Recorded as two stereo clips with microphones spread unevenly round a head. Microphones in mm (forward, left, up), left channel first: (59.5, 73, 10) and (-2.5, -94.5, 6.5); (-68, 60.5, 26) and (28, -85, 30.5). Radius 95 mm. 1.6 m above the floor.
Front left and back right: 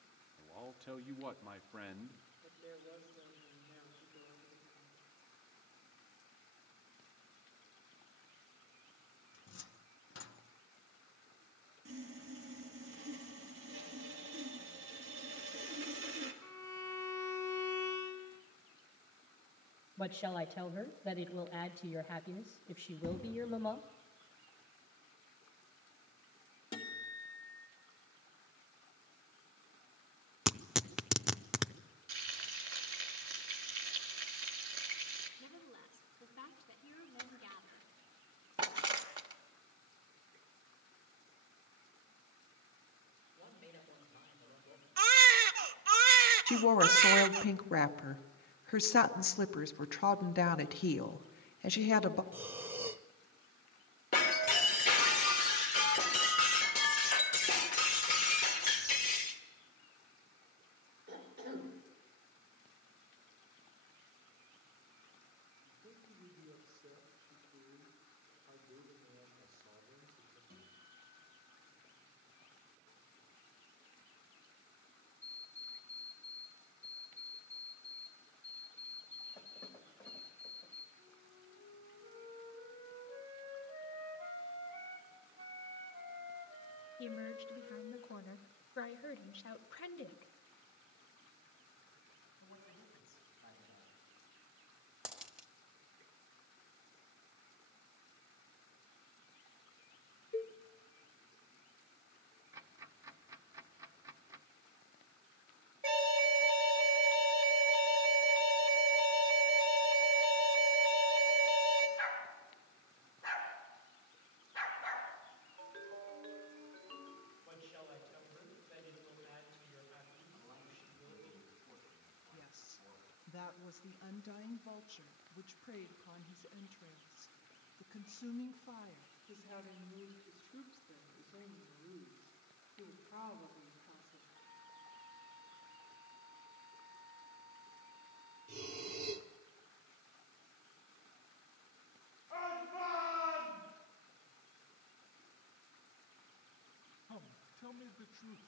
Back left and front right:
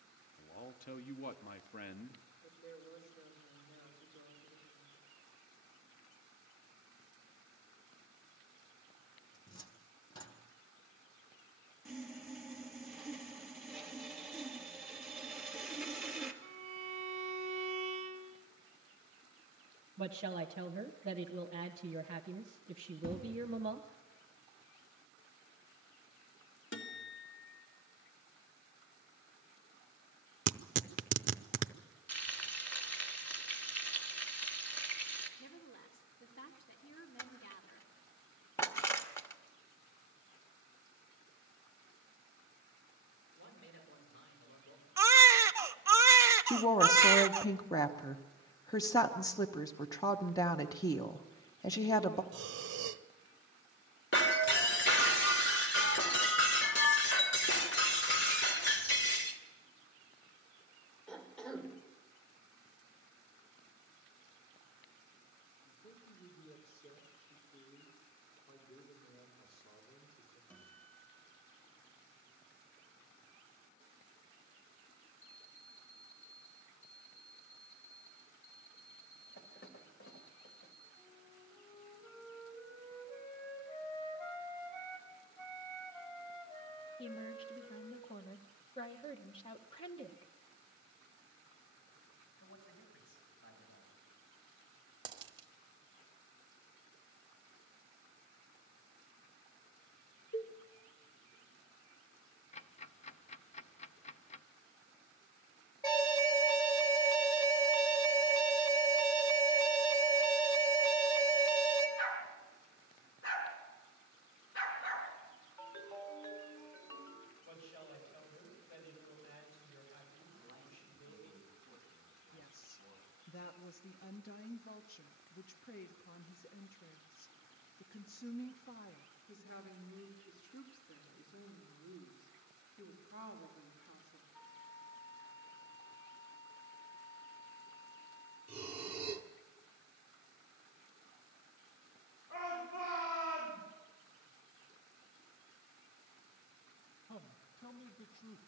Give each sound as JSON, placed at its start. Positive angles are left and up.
{"t": 0.4, "sound": "a man speaking", "azimuth_deg": 160, "distance_m": 0.8}
{"t": 2.4, "sound": "a woman speaking", "azimuth_deg": 135, "distance_m": 4.0}
{"t": 9.3, "sound": "a cupboard door", "azimuth_deg": 55, "distance_m": 1.1}
{"t": 11.8, "sound": "sawing", "azimuth_deg": -145, "distance_m": 2.5}
{"t": 16.4, "sound": "a violin", "azimuth_deg": -5, "distance_m": 0.9}
{"t": 20.0, "sound": "a woman speaking", "azimuth_deg": -5, "distance_m": 1.0}
{"t": 23.0, "sound": "an explosion", "azimuth_deg": 115, "distance_m": 7.0}
{"t": 26.7, "sound": "a guitar", "azimuth_deg": 130, "distance_m": 2.0}
{"t": 30.5, "sound": "tearing paper", "azimuth_deg": -25, "distance_m": 0.5}
{"t": 32.1, "sound": "frying", "azimuth_deg": -155, "distance_m": 3.0}
{"t": 35.4, "sound": "a woman speaking", "azimuth_deg": 80, "distance_m": 2.5}
{"t": 37.2, "sound": "crushing", "azimuth_deg": -165, "distance_m": 1.2}
{"t": 43.4, "sound": "a man speaking", "azimuth_deg": 120, "distance_m": 6.0}
{"t": 45.0, "sound": "a baby crying", "azimuth_deg": -125, "distance_m": 0.5}
{"t": 46.5, "sound": "a woman speaking", "azimuth_deg": 50, "distance_m": 0.9}
{"t": 52.3, "sound": "breathing", "azimuth_deg": -30, "distance_m": 0.6}
{"t": 54.1, "sound": "breaking glass", "azimuth_deg": 110, "distance_m": 1.9}
{"t": 61.1, "sound": "a cough", "azimuth_deg": -155, "distance_m": 4.5}
{"t": 65.7, "sound": "a man speaking", "azimuth_deg": 180, "distance_m": 2.5}
{"t": 70.5, "sound": "a guitar", "azimuth_deg": -160, "distance_m": 7.5}
{"t": 75.2, "sound": "an alarm clock", "azimuth_deg": 145, "distance_m": 2.5}
{"t": 81.0, "sound": "a flute", "azimuth_deg": -170, "distance_m": 6.5}
{"t": 87.0, "sound": "a woman speaking", "azimuth_deg": 60, "distance_m": 1.3}
{"t": 92.4, "sound": "a man speaking", "azimuth_deg": 95, "distance_m": 5.5}
{"t": 95.0, "sound": "a dropped coin", "azimuth_deg": -25, "distance_m": 1.0}
{"t": 100.3, "sound": "a cowbell", "azimuth_deg": 110, "distance_m": 1.0}
{"t": 102.5, "sound": "ticking", "azimuth_deg": 175, "distance_m": 0.7}
{"t": 105.8, "sound": "an alarm", "azimuth_deg": -175, "distance_m": 3.5}
{"t": 112.0, "sound": "a dog barking", "azimuth_deg": 140, "distance_m": 5.0}
{"t": 115.6, "sound": "a ringtone", "azimuth_deg": -165, "distance_m": 3.5}
{"t": 117.4, "sound": "a woman speaking", "azimuth_deg": 160, "distance_m": 9.0}
{"t": 120.3, "sound": "a man speaking", "azimuth_deg": 125, "distance_m": 8.5}
{"t": 122.3, "sound": "a woman speaking", "azimuth_deg": 85, "distance_m": 1.0}
{"t": 129.3, "sound": "a woman speaking", "azimuth_deg": 130, "distance_m": 4.0}
{"t": 134.3, "sound": "a flute", "azimuth_deg": 135, "distance_m": 8.5}
{"t": 138.5, "sound": "breathing", "azimuth_deg": -125, "distance_m": 1.4}
{"t": 142.3, "sound": "a shout", "azimuth_deg": 140, "distance_m": 6.0}
{"t": 147.1, "sound": "a man speaking", "azimuth_deg": 60, "distance_m": 1.3}